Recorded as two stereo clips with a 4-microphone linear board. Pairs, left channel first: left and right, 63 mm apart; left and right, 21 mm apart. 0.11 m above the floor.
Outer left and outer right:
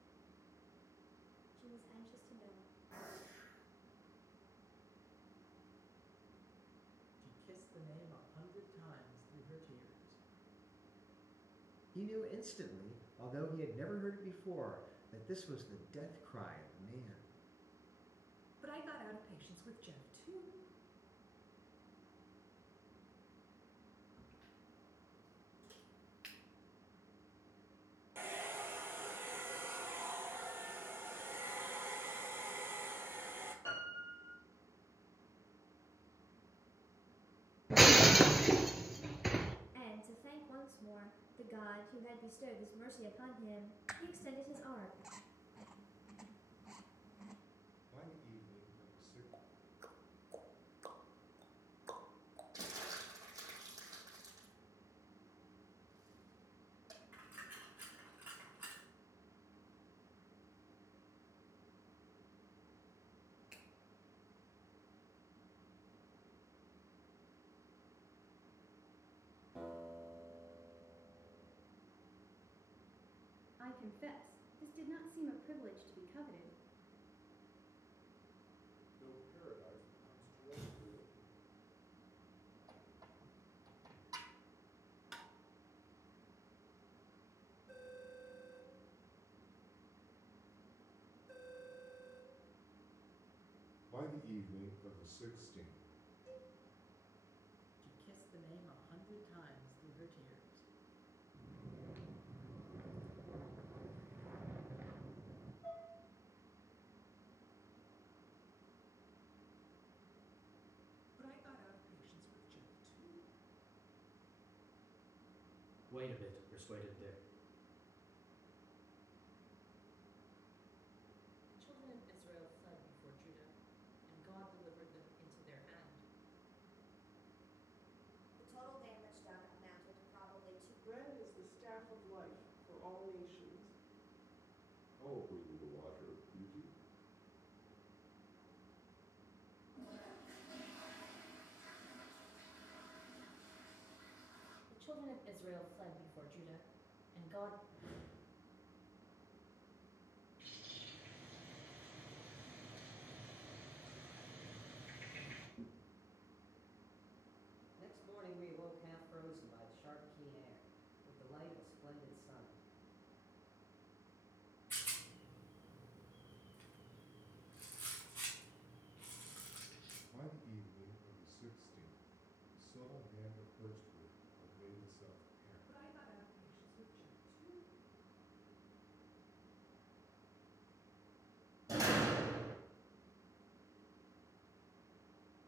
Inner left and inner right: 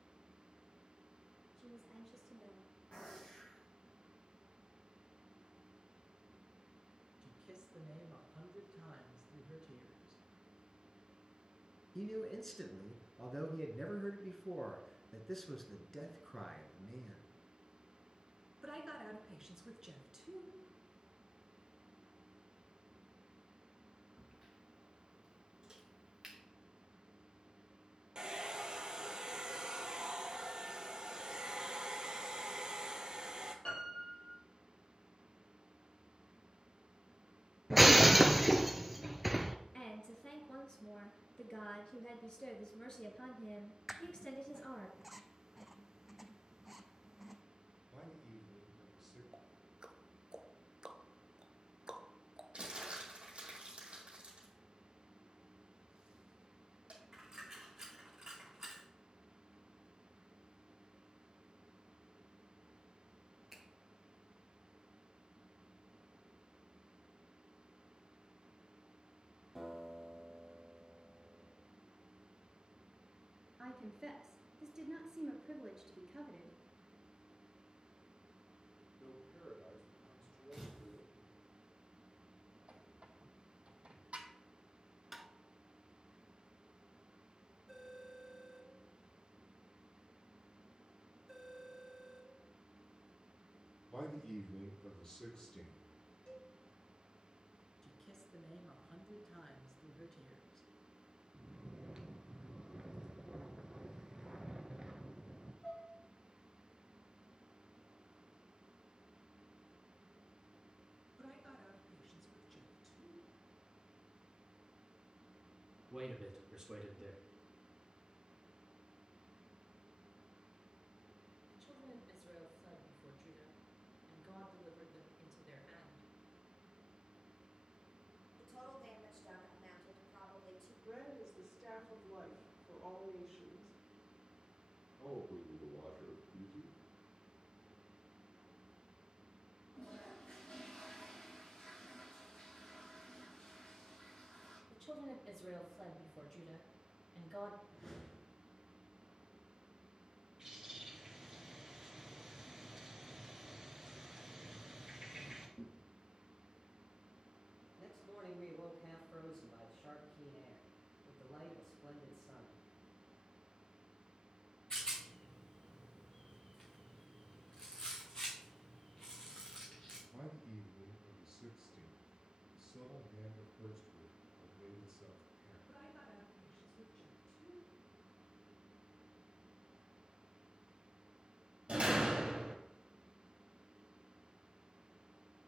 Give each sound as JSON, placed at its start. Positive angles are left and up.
{"t": 1.6, "sound": "a woman speaking", "side_deg": 0, "distance_m": 3.0}
{"t": 2.9, "sound": "a gunshot", "side_deg": 45, "distance_m": 3.5}
{"t": 7.2, "sound": "a man speaking", "side_deg": -45, "distance_m": 2.0}
{"t": 11.9, "sound": "a man speaking", "side_deg": 15, "distance_m": 1.1}
{"t": 18.6, "sound": "a woman speaking", "side_deg": -25, "distance_m": 1.4}
{"t": 24.2, "sound": "a crack", "side_deg": -10, "distance_m": 2.5}
{"t": 25.6, "sound": "a microwave", "side_deg": -35, "distance_m": 1.2}
{"t": 28.1, "sound": "a hair dryer", "side_deg": -35, "distance_m": 0.8}
{"t": 33.6, "sound": "a piano", "side_deg": 50, "distance_m": 3.5}
{"t": 37.7, "sound": "breaking glass", "side_deg": 0, "distance_m": 0.6}
{"t": 39.7, "sound": "a woman speaking", "side_deg": 45, "distance_m": 1.7}
{"t": 43.9, "sound": "a squeak", "side_deg": -10, "distance_m": 0.6}
{"t": 47.9, "sound": "a man speaking", "side_deg": -10, "distance_m": 2.0}
{"t": 49.3, "sound": "ticking", "side_deg": -50, "distance_m": 0.5}
{"t": 52.5, "sound": "crumpling", "side_deg": -65, "distance_m": 2.5}
{"t": 57.1, "sound": "a dropped coin", "side_deg": -25, "distance_m": 2.5}
{"t": 63.5, "sound": "a finger snap", "side_deg": -10, "distance_m": 1.9}
{"t": 69.5, "sound": "a guitar", "side_deg": -15, "distance_m": 2.0}
{"t": 73.6, "sound": "a woman speaking", "side_deg": -25, "distance_m": 1.6}
{"t": 79.0, "sound": "a man speaking", "side_deg": 45, "distance_m": 4.0}
{"t": 80.5, "sound": "a camera shutter", "side_deg": -10, "distance_m": 3.5}
{"t": 82.7, "sound": "a squeak", "side_deg": -80, "distance_m": 1.0}
{"t": 85.1, "sound": "tapping", "side_deg": -5, "distance_m": 0.6}
{"t": 87.7, "sound": "a phone ringing", "side_deg": -10, "distance_m": 3.5}
{"t": 93.9, "sound": "a man speaking", "side_deg": 35, "distance_m": 3.0}
{"t": 96.3, "sound": "a cowbell", "side_deg": 45, "distance_m": 1.7}
{"t": 97.8, "sound": "a man speaking", "side_deg": 20, "distance_m": 1.2}
{"t": 101.3, "sound": "snoring", "side_deg": -40, "distance_m": 1.0}
{"t": 105.6, "sound": "dishes clattering", "side_deg": 65, "distance_m": 3.0}
{"t": 111.2, "sound": "a woman speaking", "side_deg": 5, "distance_m": 1.9}
{"t": 115.9, "sound": "a man speaking", "side_deg": -30, "distance_m": 2.5}
{"t": 121.5, "sound": "a woman speaking", "side_deg": -5, "distance_m": 2.0}
{"t": 128.4, "sound": "a woman speaking", "side_deg": 10, "distance_m": 3.5}
{"t": 130.8, "sound": "a woman speaking", "side_deg": -10, "distance_m": 3.5}
{"t": 135.0, "sound": "a man speaking", "side_deg": 40, "distance_m": 3.0}
{"t": 139.7, "sound": "a toilet flushing", "side_deg": 60, "distance_m": 2.5}
{"t": 144.7, "sound": "a woman speaking", "side_deg": 20, "distance_m": 3.0}
{"t": 147.6, "sound": "a whoosh", "side_deg": 25, "distance_m": 1.6}
{"t": 150.4, "sound": "a bird", "side_deg": -25, "distance_m": 1.9}
{"t": 155.6, "sound": "a thud", "side_deg": -70, "distance_m": 3.0}
{"t": 157.8, "sound": "a man speaking", "side_deg": 10, "distance_m": 3.0}
{"t": 164.7, "sound": "a rattle", "side_deg": 30, "distance_m": 2.0}
{"t": 170.1, "sound": "a man speaking", "side_deg": -25, "distance_m": 2.0}
{"t": 175.7, "sound": "a woman speaking", "side_deg": 35, "distance_m": 3.0}
{"t": 181.7, "sound": "a door slam", "side_deg": -65, "distance_m": 2.0}